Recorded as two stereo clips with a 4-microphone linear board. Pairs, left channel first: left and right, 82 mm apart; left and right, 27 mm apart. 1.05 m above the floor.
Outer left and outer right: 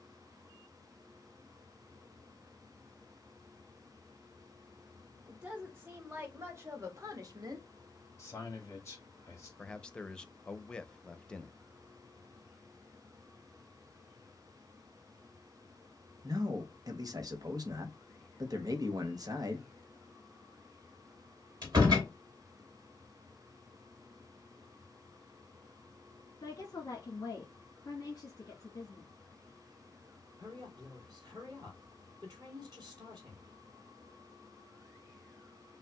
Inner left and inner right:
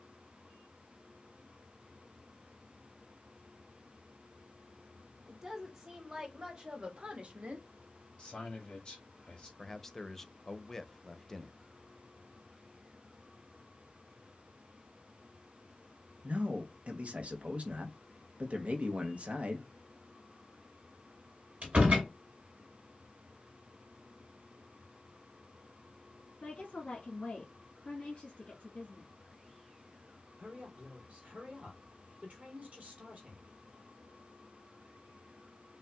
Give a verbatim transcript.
It doesn't seem like much of a punishment. Sign of it. Perhaps there is a whiff left in it. No, at least I suppose not. But there may be one inside. But I guess all that can wait. I'm anxious to get to business. Hurry up, Lois. Hurry up. The train is just starting.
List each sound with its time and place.
5.3 s a woman speaking: 20° right (ahead or behind), 1.9 m; by 7.7 s 55° right (ahead or behind), 0.8 m
8.2 s a man speaking: 35° left (ahead or behind), 1.6 m
9.6 s a man speaking: 10° left (ahead or behind), 0.5 m
16.2 s a man speaking: 50° right (ahead or behind), 0.9 m
21.6 s a door slam: 60° right (ahead or behind), 3 m
26.4 s a woman speaking: 50° left (ahead or behind), 1.5 m
30.4 s a woman speaking: 65° right (ahead or behind), 3 m